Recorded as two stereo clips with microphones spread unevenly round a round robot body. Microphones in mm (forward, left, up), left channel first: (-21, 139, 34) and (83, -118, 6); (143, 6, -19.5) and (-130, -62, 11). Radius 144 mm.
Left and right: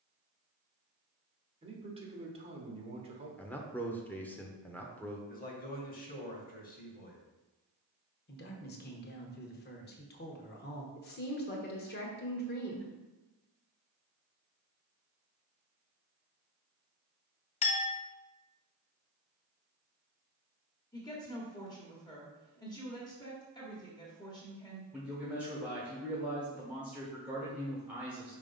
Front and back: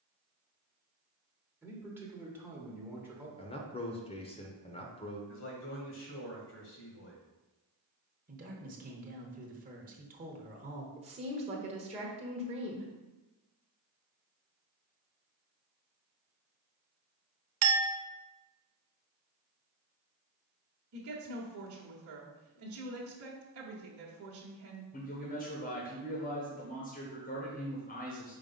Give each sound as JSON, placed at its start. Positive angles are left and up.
{"t": 1.6, "sound": "a man speaking", "azimuth_deg": -80, "distance_m": 1.3}
{"t": 3.4, "sound": "a man speaking", "azimuth_deg": 25, "distance_m": 0.9}
{"t": 5.3, "sound": "a man speaking", "azimuth_deg": 50, "distance_m": 1.8}
{"t": 8.3, "sound": "a man speaking", "azimuth_deg": 145, "distance_m": 1.0}
{"t": 10.9, "sound": "a woman speaking", "azimuth_deg": 135, "distance_m": 1.1}
{"t": 17.6, "sound": "a clink", "azimuth_deg": 180, "distance_m": 0.7}
{"t": 20.9, "sound": "a woman speaking", "azimuth_deg": -175, "distance_m": 1.4}
{"t": 24.9, "sound": "a man speaking", "azimuth_deg": 5, "distance_m": 1.2}